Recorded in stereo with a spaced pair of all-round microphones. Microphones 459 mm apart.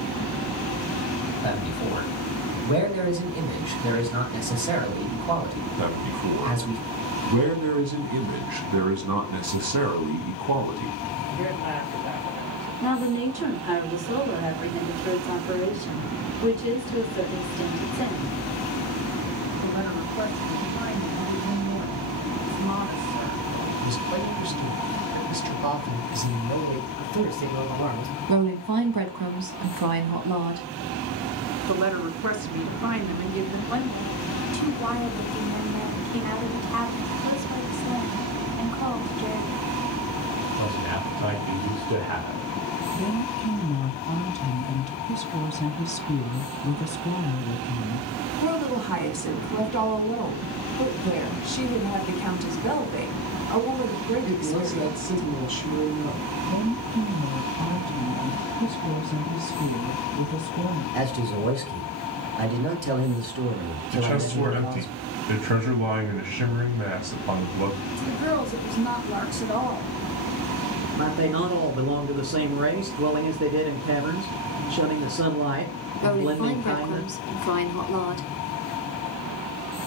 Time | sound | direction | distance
1.4 | a man speaking | 75° right (ahead or behind) | 2.5 m
5.8 | a man speaking | 50° right (ahead or behind) | 0.6 m
11.4 | a man speaking | 50° right (ahead or behind) | 3 m
12.8 | a woman speaking | 55° right (ahead or behind) | 4 m
19.6 | a woman speaking | 85° right | 1.8 m
22.5 | a woman speaking | 60° right (ahead or behind) | 1.7 m
23.8 | a man speaking | 60° right (ahead or behind) | 1.1 m
27.0 | a man speaking | 45° right (ahead or behind) | 1.6 m
28.3 | a woman speaking | 50° right (ahead or behind) | 0.5 m
31.7 | a woman speaking | 40° right (ahead or behind) | 0.8 m
33.7 | a woman speaking | 45° right (ahead or behind) | 1.3 m
40.6 | a man speaking | 50° right (ahead or behind) | 1.1 m
42.9 | a woman speaking | 15° left (ahead or behind) | 0.8 m
48.4 | a woman speaking | 45° right (ahead or behind) | 1.9 m
54.2 | a woman speaking | 45° right (ahead or behind) | 1.8 m
56.5 | a woman speaking | 35° right (ahead or behind) | 2.5 m
60.9 | a man speaking | 70° right (ahead or behind) | 1.8 m
63.9 | a man speaking | 75° right (ahead or behind) | 1.1 m
67.8 | a woman speaking | 80° right | 1.5 m
71.0 | a man speaking | 30° right (ahead or behind) | 0.5 m
76.0 | a woman speaking | 40° left (ahead or behind) | 0.5 m